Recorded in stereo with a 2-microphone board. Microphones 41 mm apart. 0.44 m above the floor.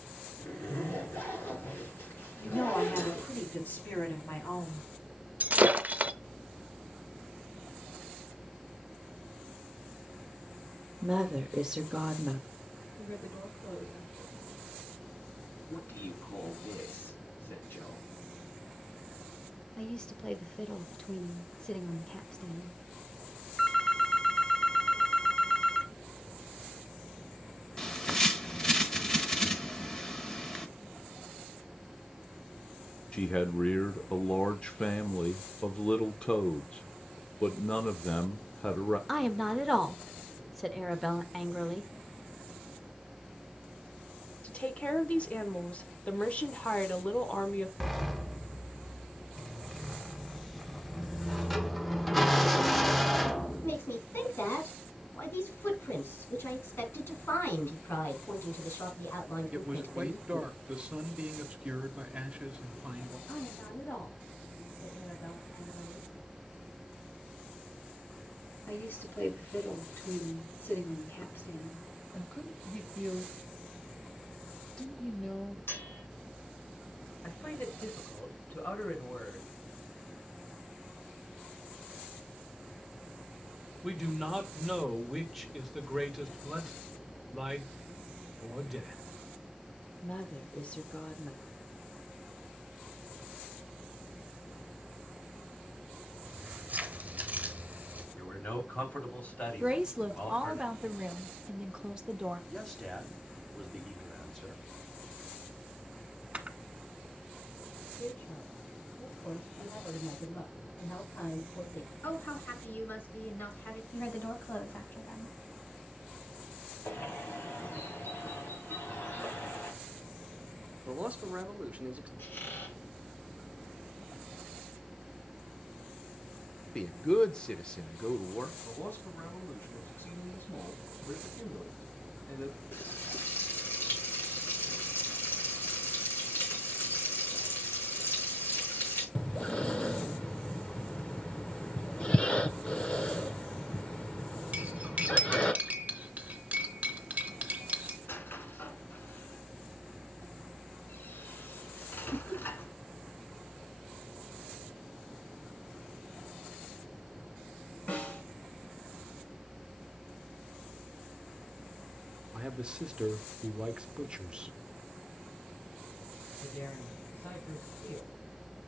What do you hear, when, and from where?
0.4 s a zipper: 75° left (ahead or behind), 6 m
2.4 s a woman speaking: 55° left (ahead or behind), 4 m
5.4 s breaking glass: 45° right (ahead or behind), 0.6 m
11.0 s a woman speaking: 20° right (ahead or behind), 1.1 m
13.0 s a woman speaking: 75° left (ahead or behind), 5 m
15.7 s a man speaking: 75° left (ahead or behind), 5.5 m
19.8 s a woman speaking: 20° left (ahead or behind), 1.1 m
23.6 s a phone ringing: 15° left (ahead or behind), 0.5 m
27.8 s a bird: 15° left (ahead or behind), 1.2 m
33.1 s a man speaking: 25° left (ahead or behind), 0.7 m
39.1 s a woman speaking: centre (ahead or behind), 1.0 m
44.4 s a woman speaking: 35° left (ahead or behind), 1.1 m
47.8 s a sliding door: centre (ahead or behind), 0.7 m
53.6 s a woman speaking: 80° left, 3.5 m
59.5 s a man speaking: 25° right (ahead or behind), 1.3 m
63.3 s a woman speaking: 70° left (ahead or behind), 2.5 m
68.7 s a woman speaking: 70° left (ahead or behind), 6 m
72.1 s a woman speaking: 15° left (ahead or behind), 1.9 m
75.7 s a bell: 75° left (ahead or behind), 5.5 m
77.2 s a man speaking: 40° left (ahead or behind), 1.8 m
83.8 s a man speaking: 5° right (ahead or behind), 1.7 m
90.0 s a woman speaking: 30° left (ahead or behind), 1.1 m
96.2 s keys jangling: 45° right (ahead or behind), 1.1 m
98.2 s a man speaking: 45° left (ahead or behind), 3 m
99.6 s a woman speaking: 20° right (ahead or behind), 0.8 m
102.5 s a man speaking: 15° left (ahead or behind), 2.5 m
106.3 s a camera shutter: 35° right (ahead or behind), 0.9 m
108.0 s a woman speaking: 75° left (ahead or behind), 3.5 m
112.0 s a woman speaking: 60° left (ahead or behind), 5 m
113.9 s a woman speaking: 50° left (ahead or behind), 2.5 m
116.8 s a bird: 70° left (ahead or behind), 3 m
120.8 s a man speaking: 40° right (ahead or behind), 0.9 m
122.2 s a squeak: 65° left (ahead or behind), 1.5 m
126.8 s a man speaking: 20° left (ahead or behind), 0.8 m
128.6 s a man speaking: 65° left (ahead or behind), 3.5 m
132.7 s frying: 75° left (ahead or behind), 6 m
139.2 s breathing: 30° left (ahead or behind), 0.8 m
144.5 s cutlery clinking: 40° right (ahead or behind), 1.5 m
148.1 s a squeak: 60° left (ahead or behind), 1.0 m
152.1 s laughter: 30° left (ahead or behind), 1.9 m
157.9 s a snare drum: 40° left (ahead or behind), 1.7 m
162.3 s a man speaking: 25° right (ahead or behind), 1.0 m
166.4 s a man speaking: 70° left (ahead or behind), 3.5 m